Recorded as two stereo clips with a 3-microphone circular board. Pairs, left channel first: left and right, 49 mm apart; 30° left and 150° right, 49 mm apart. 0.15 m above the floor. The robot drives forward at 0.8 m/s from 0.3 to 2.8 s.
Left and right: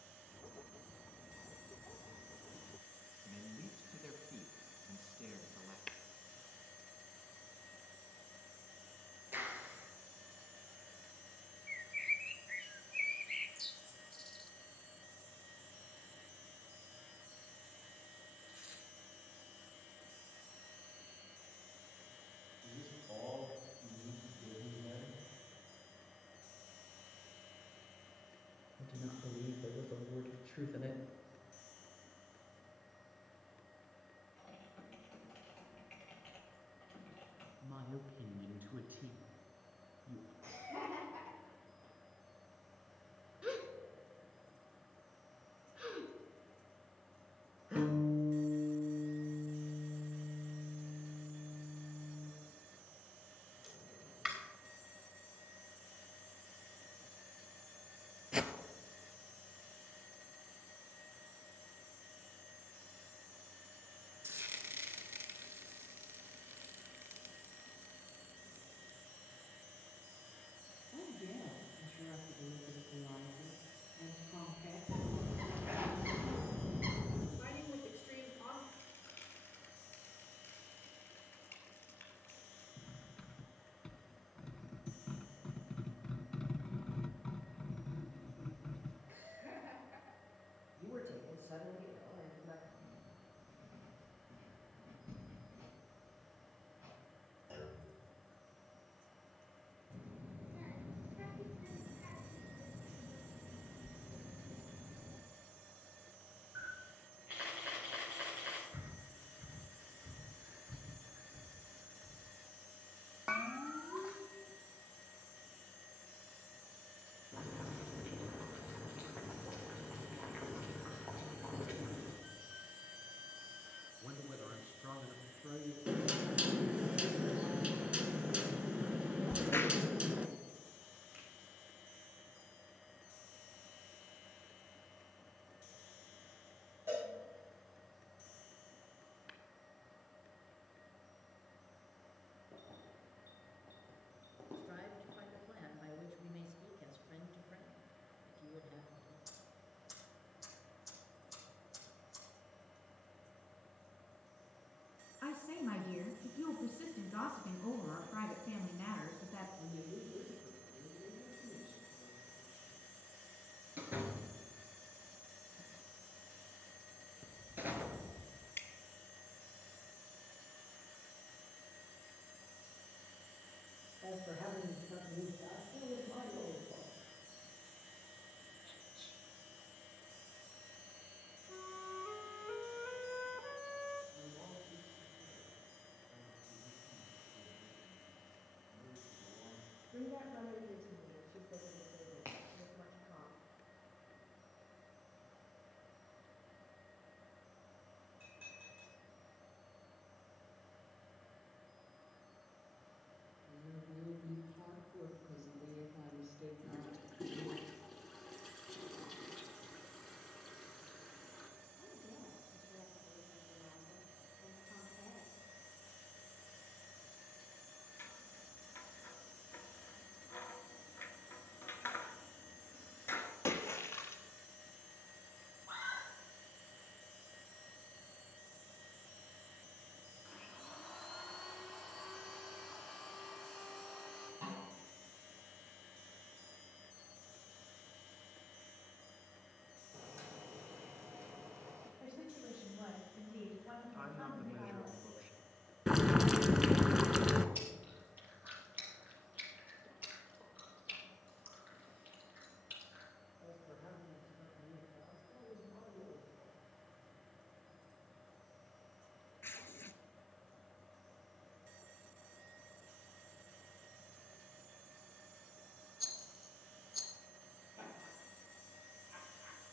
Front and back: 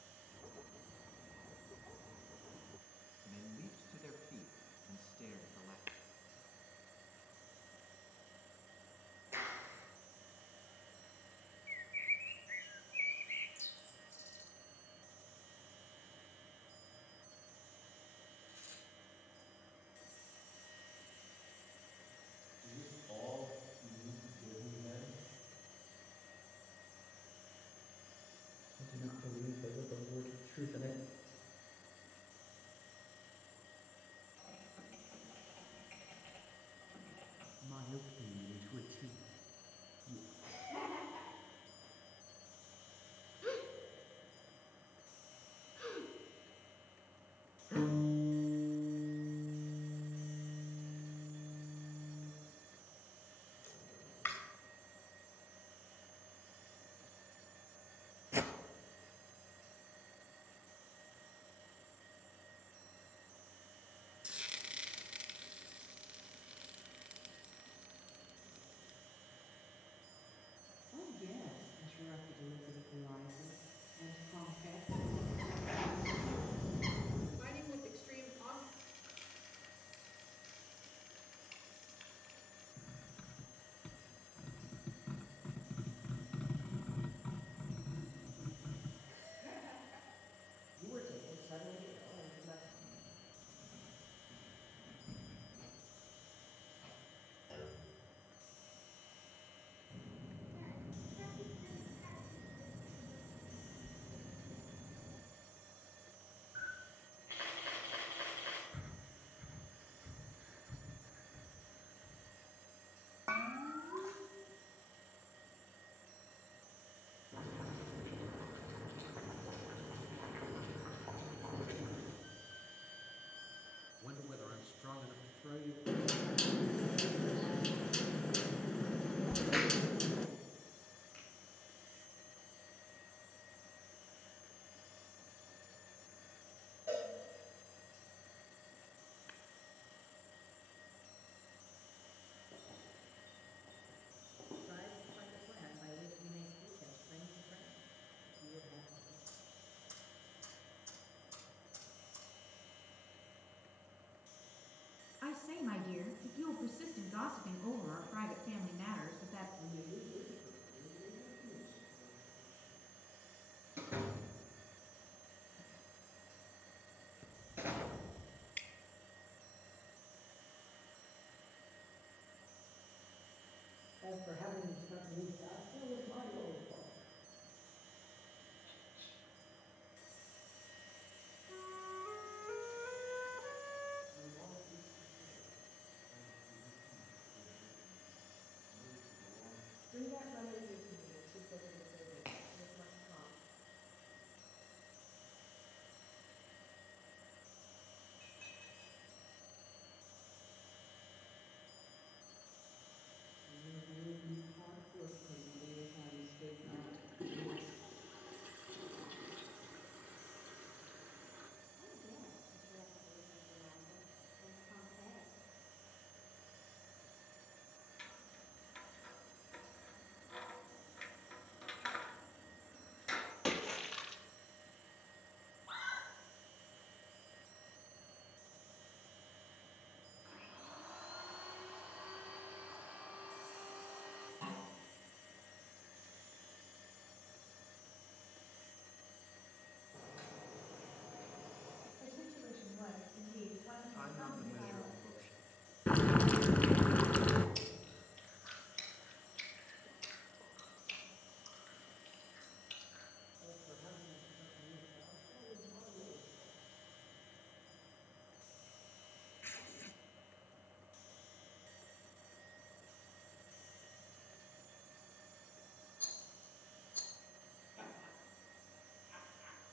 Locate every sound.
3.2 s a man speaking: 10° right, 1.2 m
5.9 s tapping: 170° left, 0.8 m
9.3 s a clap: 130° right, 1.8 m
11.7 s a bird: 10° left, 0.8 m
18.5 s a dropped coin: 160° right, 5.5 m
22.6 s a man speaking: 45° right, 4.5 m
28.8 s a woman speaking: 5° left, 1.7 m
34.4 s typing on a keyboard: 170° left, 4 m
37.6 s a woman speaking: 110° right, 1.6 m
40.4 s laughter: 95° right, 6.5 m
43.4 s a gasp: 30° right, 1.7 m
47.8 s a guitar: 130° right, 1.9 m
53.6 s a pop: 20° right, 2.5 m
58.3 s a whoosh: 160° right, 0.8 m
64.2 s frying: 90° right, 0.8 m
70.9 s a woman speaking: 130° left, 2.5 m
74.9 s a bird: 50° right, 1.9 m
77.4 s a woman speaking: 125° left, 2.5 m
78.7 s a crack: 135° left, 3 m
82.8 s cutlery clinking: 40° left, 0.6 m
89.1 s laughter: 130° right, 2.5 m
90.8 s a man speaking: 125° right, 4.5 m
92.7 s writing: 70° right, 7.5 m
97.5 s a clunk: 50° right, 7 m
99.9 s a child speaking: 140° right, 1.8 m
106.5 s a camera shutter: 150° right, 6.5 m
108.7 s breathing: 85° right, 1.1 m
113.3 s a bell: 160° right, 2.0 m
117.3 s boiling: 160° right, 4.5 m
122.2 s a violin: 25° right, 1.5 m
124.0 s a man speaking: 85° right, 1.5 m
125.9 s knocking: 40° right, 1.0 m
129.3 s a crack: 120° left, 1.2 m
131.1 s a finger snap: 40° right, 5.5 m
136.9 s a cowbell: 120° right, 6 m
139.3 s tapping: 5° right, 1.1 m
142.5 s keys jangling: 130° right, 3.5 m
144.6 s a man speaking: 155° right, 2.5 m
149.3 s ticking: 175° right, 6 m
155.2 s a woman speaking: 120° left, 1.5 m
159.6 s a woman speaking: 155° right, 5.5 m
163.8 s a door slam: 125° right, 1.7 m
168.6 s dripping: 75° left, 0.7 m
174.0 s a man speaking: 125° right, 4.5 m
178.7 s whispering: straight behind, 2.5 m
181.5 s a flute: straight behind, 0.9 m
184.1 s a man speaking: 50° right, 6 m
189.9 s a woman speaking: 100° right, 3.5 m
192.2 s a crack: 95° right, 4 m
198.2 s dishes clattering: 50° right, 7 m
203.5 s a woman speaking: 35° right, 4 m
206.6 s a toilet flushing: 175° left, 1.7 m
211.8 s a woman speaking: 155° left, 5 m
218.0 s scissors: 105° left, 1.1 m
223.4 s a splash: 115° left, 1.2 m
225.7 s a scream: 65° right, 4 m
230.2 s a blender: straight behind, 2 m
234.4 s a snare drum: 120° right, 6 m
239.9 s boiling: 95° right, 3 m
242.0 s a woman speaking: 35° right, 6.5 m
243.9 s a man speaking: 50° right, 1.6 m
245.9 s boiling: 15° right, 0.7 m
247.6 s chewing: 45° right, 2.5 m
253.4 s a man speaking: 165° right, 6 m
259.4 s tearing paper: 60° left, 0.5 m
266.0 s a rattle: 10° right, 1.7 m
267.8 s laughter: 90° right, 4.5 m